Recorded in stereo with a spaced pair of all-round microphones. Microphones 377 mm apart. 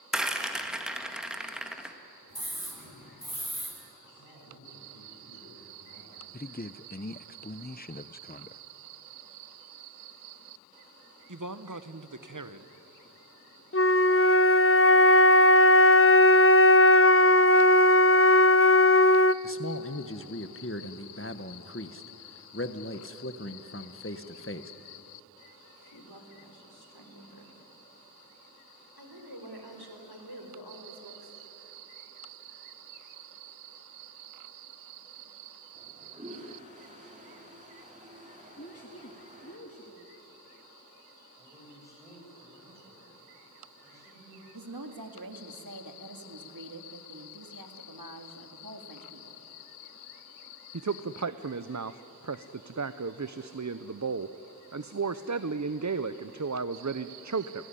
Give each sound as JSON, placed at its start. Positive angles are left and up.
{"t": 0.1, "sound": "a rattle", "side_deg": 0, "distance_m": 1.7}
{"t": 2.3, "sound": "a scream", "side_deg": -75, "distance_m": 6.5}
{"t": 4.0, "sound": "a man speaking", "side_deg": 80, "distance_m": 8.0}
{"t": 6.3, "sound": "a man speaking", "side_deg": 25, "distance_m": 0.6}
{"t": 11.3, "sound": "a man speaking", "side_deg": -55, "distance_m": 1.0}
{"t": 13.7, "sound": "a flute", "side_deg": 35, "distance_m": 0.5}
{"t": 19.4, "sound": "a man speaking", "side_deg": 35, "distance_m": 1.1}
{"t": 25.8, "sound": "a woman speaking", "side_deg": 85, "distance_m": 3.5}
{"t": 29.0, "sound": "a woman speaking", "side_deg": -85, "distance_m": 4.0}
{"t": 35.8, "sound": "a toilet flushing", "side_deg": -20, "distance_m": 3.5}
{"t": 38.6, "sound": "a woman speaking", "side_deg": 40, "distance_m": 1.9}
{"t": 41.4, "sound": "a man speaking", "side_deg": -10, "distance_m": 7.0}
{"t": 44.5, "sound": "a woman speaking", "side_deg": -65, "distance_m": 2.0}
{"t": 50.7, "sound": "a man speaking", "side_deg": -50, "distance_m": 0.6}